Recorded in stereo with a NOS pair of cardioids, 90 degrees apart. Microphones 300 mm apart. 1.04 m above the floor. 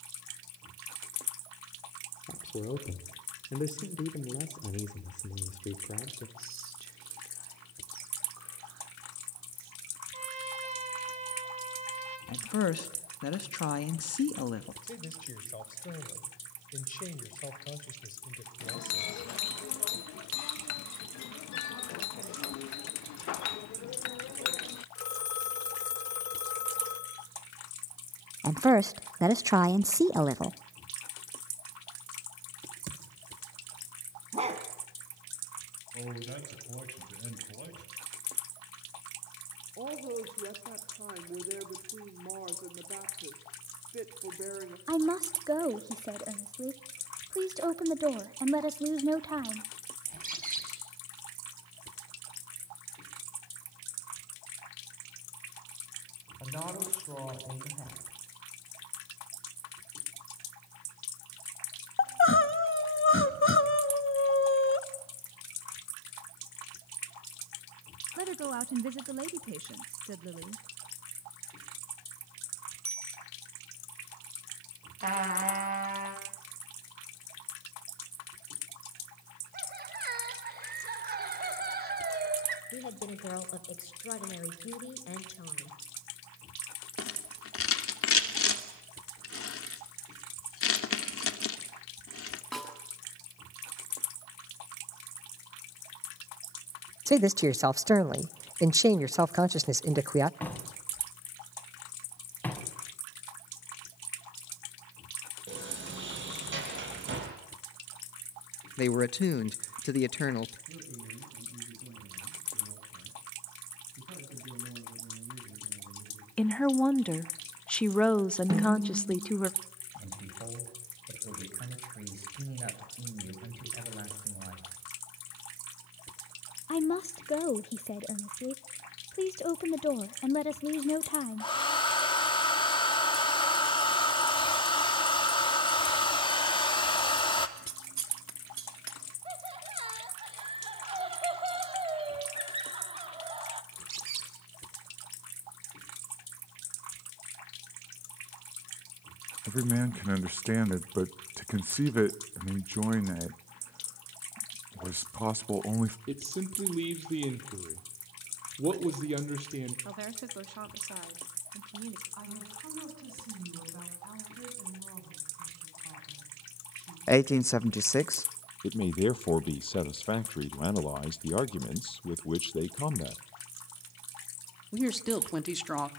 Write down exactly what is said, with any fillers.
Shops were open, and there seemed even less uneasiness among the street crowds of At first, let us try and see a little. Say this to yourself sternly, and chain your self-consciousness into quiescence. And first, let us try and see a little. Oh, that's a collection to end collection. All those who at that time were there between Mars and the Baptist, fit for bearing a... I must go, he said earnestly. Please to open the door, and let us lose no time. A knot of straw in the hat. Let her go out and visit the lady patients, said Lily. She had been a girl of extraordinary beauty and charm. Say this to yourself sternly, and chain your self-consciousness into quiet. They were attuned to the eternal. In her wonder, she rose unconsciously to her. And behold, it will become a tree springing up in you unto everlasting life. I must go, he said earnestly. Please to open the door, and let us lose no time. Every man can understand it, but to conceive it and enjoin it was possible only... F- it simply leaves the inquiry. What was the understanding? Alberta took Beauchamp aside and communicated. I have come up to see you about Alfred and Robert, eighteen seventy-six. It may therefore be satisfactory to analyze the arguments with which they combat. We are still twenty strong.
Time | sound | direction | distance
2.3 | a man speaking | 25° left | 3 m
6.4 | whispering | 65° right | 4 m
10.1 | a trumpet | 20° right | 6 m
12.3 | a woman speaking | 55° left | 1.9 m
14.8 | a man speaking | 25° left | 4 m
18.6 | a clink | 70° left | 0.7 m
24.9 | a phone ringing | 65° left | 2.5 m
28.4 | a woman speaking | 10° right | 0.6 m
32.6 | a crack | 40° right | 2 m
34.3 | a dog barking | 20° right | 3.5 m
35.9 | a man speaking | 35° right | 6.5 m
39.8 | a woman speaking | 35° right | 2 m
44.9 | a woman speaking | 10° right | 1.8 m
50.0 | a bird | 25° right | 7.5 m
56.4 | a woman speaking | 5° left | 7.5 m
62.0 | crying | 45° left | 1.5 m
68.2 | a woman speaking | 45° right | 0.7 m
72.8 | a bicycle bell | 35° right | 5.5 m
75.0 | a trumpet | 25° right | 8.5 m
79.5 | laughter | 30° right | 3 m
82.7 | a woman speaking | 40° left | 4.5 m
87.0 | a rattle | 45° left | 3 m
92.5 | a snare drum | straight ahead | 8.5 m
97.1 | a man speaking | 10° right | 0.6 m
100.4 | a door slam | 5° left | 5.5 m
105.5 | a sliding door | 40° right | 9 m
108.8 | a man speaking | 35° left | 0.7 m
110.7 | a man speaking | 45° right | 9.5 m
116.4 | a woman speaking | 5° left | 1.2 m
118.5 | a snare drum | 10° right | 5.5 m
120.0 | a man speaking | 35° right | 7.5 m
126.7 | a woman speaking | 20° left | 0.5 m
131.4 | a hair dryer | 15° left | 3 m
137.6 | scissors | 70° right | 3 m
139.2 | laughter | 20° right | 2.5 m
143.7 | a bird | 60° right | 1.8 m
149.5 | a man speaking | 5° right | 0.8 m
156.1 | a man speaking | 20° right | 2 m
159.8 | a woman speaking | 60° right | 2 m
162.2 | a woman speaking | 65° right | 8 m
167.1 | a man speaking | 10° left | 0.7 m
168.6 | a man speaking | 20° left | 0.9 m
174.7 | a woman speaking | straight ahead | 2 m